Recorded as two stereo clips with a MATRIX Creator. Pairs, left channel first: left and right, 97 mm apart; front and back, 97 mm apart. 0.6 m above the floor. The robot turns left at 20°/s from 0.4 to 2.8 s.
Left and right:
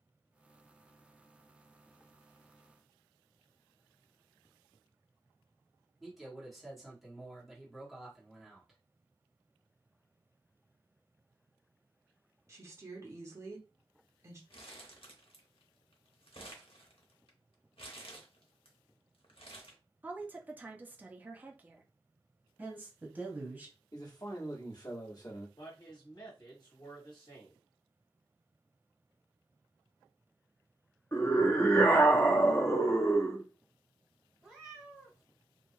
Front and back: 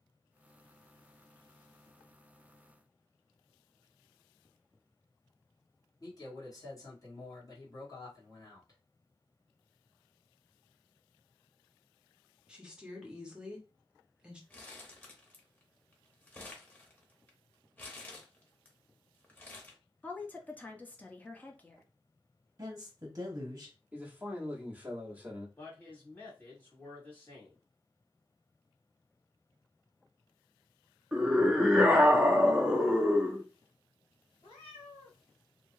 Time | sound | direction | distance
6.0 | a man speaking | straight ahead | 1.5 m
12.5 | a woman speaking | 110° right | 0.8 m
14.5 | crumpling | 70° left | 0.8 m
20.0 | a woman speaking | 45° right | 0.5 m
22.6 | a man speaking | 150° right | 0.8 m
23.9 | a man speaking | 110° left | 1.0 m
25.6 | a man speaking | 65° left | 1.7 m
31.1 | a scream | 105° left | 0.7 m
34.4 | a cat meowing | 5° right | 1.2 m